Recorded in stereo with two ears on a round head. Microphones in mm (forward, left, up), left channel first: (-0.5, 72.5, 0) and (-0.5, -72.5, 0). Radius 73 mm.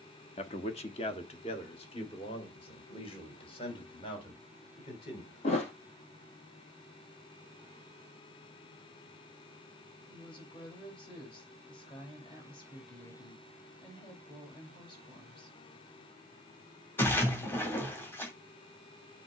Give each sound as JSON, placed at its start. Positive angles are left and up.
{"t": 0.4, "sound": "a man speaking", "side_deg": 40, "distance_m": 0.9}
{"t": 5.4, "sound": "a thud", "side_deg": 40, "distance_m": 2.5}
{"t": 10.1, "sound": "a woman speaking", "side_deg": 30, "distance_m": 4.0}
{"t": 17.0, "sound": "a splash", "side_deg": 15, "distance_m": 2.5}